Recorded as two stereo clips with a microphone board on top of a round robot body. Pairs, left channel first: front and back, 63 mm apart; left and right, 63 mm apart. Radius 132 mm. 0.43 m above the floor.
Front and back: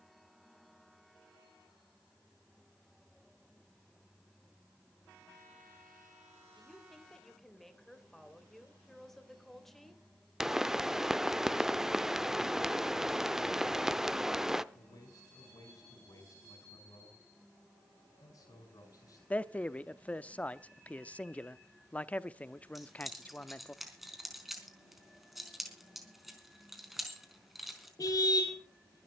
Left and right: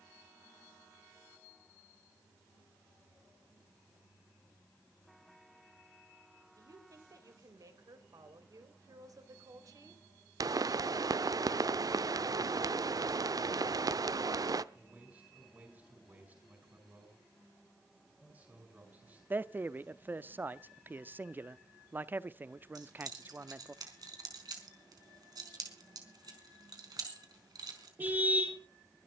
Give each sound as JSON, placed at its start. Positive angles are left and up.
{"t": 6.6, "sound": "a woman speaking", "azimuth_deg": -85, "distance_m": 3.0}
{"t": 10.4, "sound": "a pop", "azimuth_deg": -95, "distance_m": 0.8}
{"t": 14.8, "sound": "a man speaking", "azimuth_deg": -30, "distance_m": 5.5}
{"t": 19.3, "sound": "a man speaking", "azimuth_deg": -55, "distance_m": 0.9}
{"t": 22.8, "sound": "keys jangling", "azimuth_deg": -90, "distance_m": 4.5}
{"t": 28.0, "sound": "a car horn", "azimuth_deg": -30, "distance_m": 4.0}